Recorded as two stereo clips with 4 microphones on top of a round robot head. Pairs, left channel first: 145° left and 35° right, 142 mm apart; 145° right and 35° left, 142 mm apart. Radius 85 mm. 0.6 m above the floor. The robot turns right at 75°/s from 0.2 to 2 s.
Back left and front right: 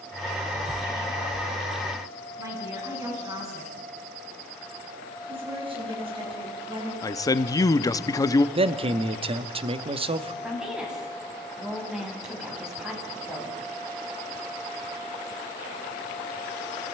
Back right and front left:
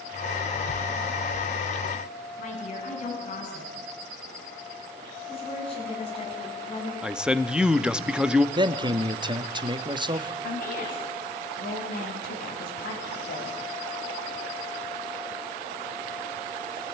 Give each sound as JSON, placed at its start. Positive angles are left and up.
{"t": 2.4, "sound": "a woman speaking", "azimuth_deg": -105, "distance_m": 6.5}
{"t": 5.3, "sound": "a woman speaking", "azimuth_deg": -90, "distance_m": 6.5}
{"t": 7.0, "sound": "a man speaking", "azimuth_deg": 115, "distance_m": 0.8}
{"t": 8.6, "sound": "a man speaking", "azimuth_deg": -5, "distance_m": 1.0}
{"t": 10.4, "sound": "a woman speaking", "azimuth_deg": -120, "distance_m": 5.5}